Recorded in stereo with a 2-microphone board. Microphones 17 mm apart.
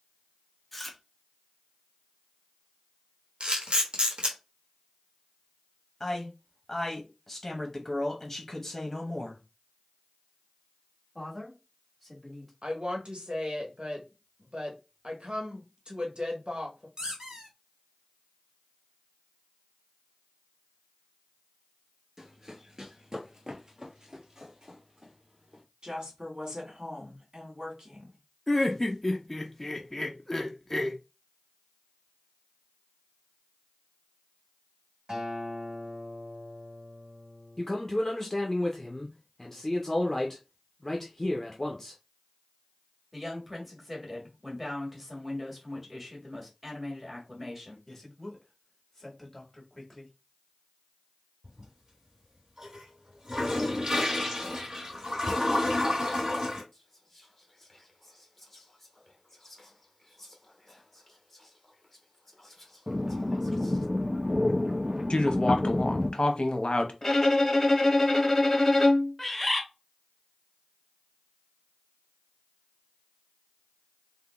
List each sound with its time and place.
0.7 s chewing: 5° left (ahead or behind), 0.8 m
3.4 s a camera shutter: 75° right (ahead or behind), 1.1 m
6.0 s a man speaking: 15° left (ahead or behind), 1.0 m
11.2 s a man speaking: 5° left (ahead or behind), 1.6 m
12.6 s a woman speaking: 65° right (ahead or behind), 1.2 m
17.0 s a squeak: 45° right (ahead or behind), 1.9 m
22.2 s running footsteps: 20° right (ahead or behind), 1.0 m; by 25.6 s 35° right (ahead or behind), 2.0 m
25.8 s a woman speaking: 45° right (ahead or behind), 2 m
28.5 s laughter: 10° left (ahead or behind), 0.7 m
35.1 s a guitar: 45° right (ahead or behind), 2 m
37.6 s a man speaking: 15° left (ahead or behind), 0.6 m
43.1 s a woman speaking: 10° right (ahead or behind), 1.8 m
47.9 s a man speaking: 15° left (ahead or behind), 1.6 m
51.4 s a toilet flushing: 35° right (ahead or behind), 2.0 m
56.7 s whispering: 5° left (ahead or behind), 0.9 m
62.9 s breathing: 40° right (ahead or behind), 1.0 m
65.1 s a woman speaking: 65° left (ahead or behind), 0.8 m
67.0 s a violin: 25° left (ahead or behind), 1.0 m
69.2 s a bird: 15° left (ahead or behind), 0.7 m